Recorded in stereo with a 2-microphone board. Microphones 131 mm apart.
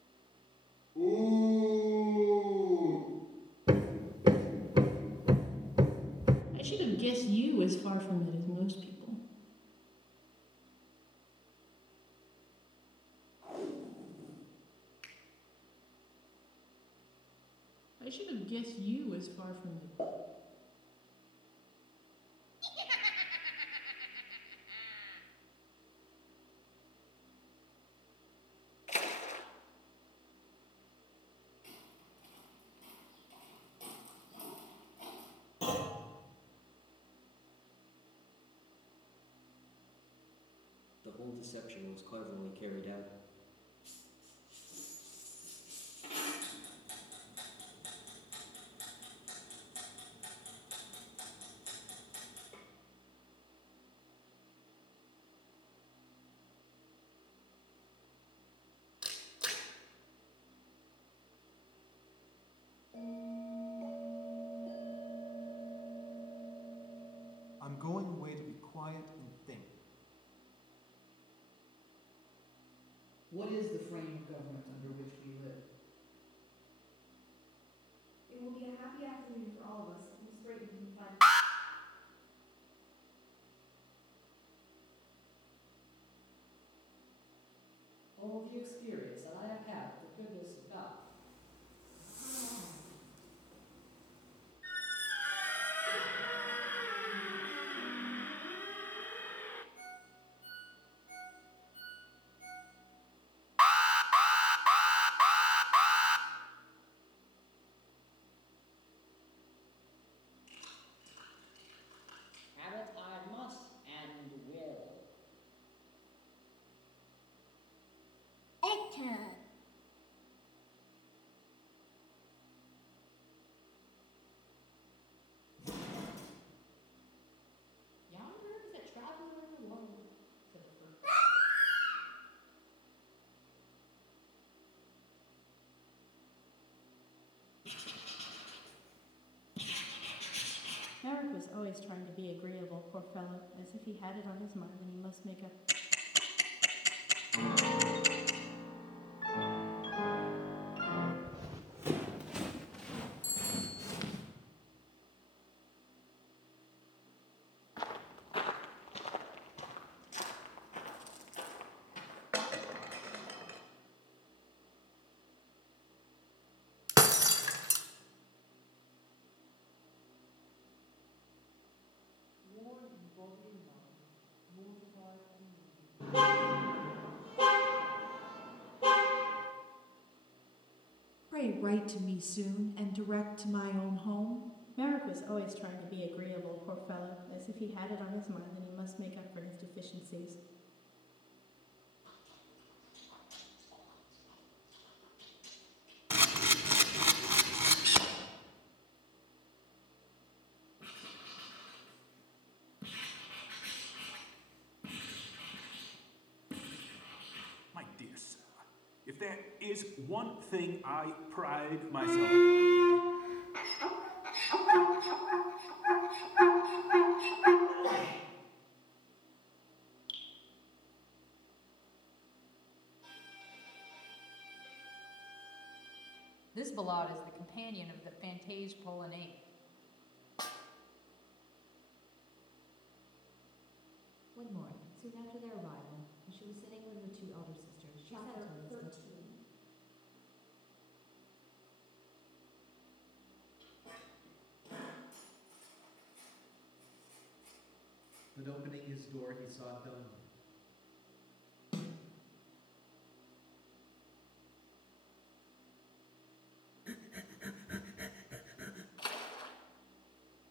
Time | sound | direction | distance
0.9 | a shout | 65° left (ahead or behind) | 6 m
3.7 | hammering | 35° right (ahead or behind) | 0.9 m
6.5 | a woman speaking | 60° left (ahead or behind) | 2 m
13.4 | tape being pulled | centre (ahead or behind) | 2.5 m
15.0 | a finger snap | 10° left (ahead or behind) | 2.5 m
18.0 | a woman speaking | 35° left (ahead or behind) | 2 m
20.0 | a pop | 75° left (ahead or behind) | 7 m
22.6 | laughter | 30° right (ahead or behind) | 1.4 m
28.9 | a splash | 70° left (ahead or behind) | 1.0 m
31.6 | footsteps | 85° left | 9.5 m
35.6 | a clunk | 60° left (ahead or behind) | 9.5 m
41.0 | a man speaking | 60° left (ahead or behind) | 2.5 m
43.8 | a dropped coin | 50° left (ahead or behind) | 9.5 m
46.4 | ticking | 45° left (ahead or behind) | 8.5 m
52.5 | a snare drum | centre (ahead or behind) | 4.5 m
59.0 | a camera shutter | 5° right (ahead or behind) | 3.5 m
62.9 | a bell | 65° left (ahead or behind) | 3.5 m
67.6 | a man speaking | 35° left (ahead or behind) | 1.5 m
73.3 | a man speaking | 65° left (ahead or behind) | 3.5 m
78.3 | a woman speaking | 70° left (ahead or behind) | 4.5 m
81.2 | an alarm | 5° right (ahead or behind) | 1.1 m
88.2 | a man speaking | 70° left (ahead or behind) | 7 m
91.0 | a zipper | 15° right (ahead or behind) | 5 m
94.6 | a squeak | 15° left (ahead or behind) | 0.7 m
99.8 | a ringtone | 80° left | 7.5 m
103.6 | an alarm | 10° right (ahead or behind) | 0.8 m
110.5 | keys jangling | 75° left (ahead or behind) | 6.5 m
112.5 | a man speaking | 55° left (ahead or behind) | 4 m
118.6 | a child speaking | 40° left (ahead or behind) | 0.8 m
125.6 | an explosion | 25° left (ahead or behind) | 3.5 m
128.1 | a woman speaking | 70° left (ahead or behind) | 5 m
131.0 | a baby crying | 70° left (ahead or behind) | 8.5 m
137.7 | writing | 55° left (ahead or behind) | 3 m
141.0 | a woman speaking | 40° left (ahead or behind) | 1.3 m
145.7 | ticking | 25° right (ahead or behind) | 1.2 m
147.3 | a piano | 35° left (ahead or behind) | 2 m
151.2 | running footsteps | 35° right (ahead or behind) | 1.5 m
153.2 | a bicycle bell | 70° left (ahead or behind) | 3 m
157.8 | footsteps | 30° left (ahead or behind) | 1.3 m
162.3 | breaking glass | 20° right (ahead or behind) | 2 m
166.9 | breaking glass | 30° right (ahead or behind) | 0.9 m
172.4 | a woman speaking | 50° left (ahead or behind) | 10 m
176.0 | a car horn | 45° left (ahead or behind) | 3 m
181.3 | a woman speaking | 40° left (ahead or behind) | 1.9 m
184.8 | a woman speaking | 35° left (ahead or behind) | 1.9 m
191.5 | chewing | 65° left (ahead or behind) | 9 m
196.1 | a camera shutter | 20° right (ahead or behind) | 1.1 m
200.8 | writing | 10° right (ahead or behind) | 6 m
207.7 | a man speaking | 20° right (ahead or behind) | 1.1 m
212.0 | a shout | 10° left (ahead or behind) | 3 m
217.7 | a sneeze | 80° left | 8.5 m
220.1 | dripping | 35° left (ahead or behind) | 3.5 m
223.0 | a violin | 5° left (ahead or behind) | 7 m
226.6 | a woman speaking | 30° left (ahead or behind) | 1.3 m
230.4 | a snare drum | 30° left (ahead or behind) | 1.6 m
234.3 | a woman speaking | 10° right (ahead or behind) | 1.7 m
238.1 | a woman speaking | 35° left (ahead or behind) | 6 m
243.6 | a squeak | 35° left (ahead or behind) | 3.5 m
245.1 | cutlery clinking | 70° left (ahead or behind) | 9 m
248.3 | a man speaking | 15° right (ahead or behind) | 3.5 m
251.7 | a snare drum | 40° left (ahead or behind) | 2 m
256.9 | breathing | 15° right (ahead or behind) | 0.9 m
259.0 | a splash | 35° left (ahead or behind) | 1.5 m